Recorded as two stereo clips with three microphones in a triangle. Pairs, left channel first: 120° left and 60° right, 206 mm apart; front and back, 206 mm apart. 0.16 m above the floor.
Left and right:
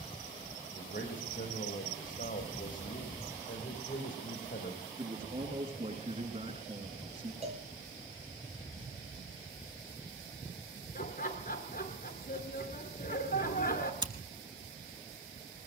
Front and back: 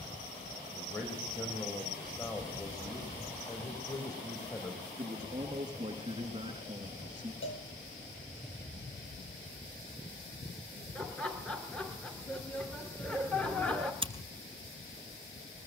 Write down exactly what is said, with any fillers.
The greatest general of the South was Lee, and his greatest lieutenant. It was almost like giving back home to see.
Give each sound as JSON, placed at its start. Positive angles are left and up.
{"t": 0.7, "sound": "a man speaking", "azimuth_deg": 70, "distance_m": 6.5}
{"t": 5.0, "sound": "a man speaking", "azimuth_deg": -115, "distance_m": 6.0}
{"t": 7.4, "sound": "a cowbell", "azimuth_deg": 0, "distance_m": 2.5}
{"t": 10.9, "sound": "laughter", "azimuth_deg": 85, "distance_m": 2.5}
{"t": 14.0, "sound": "scissors", "azimuth_deg": -120, "distance_m": 1.4}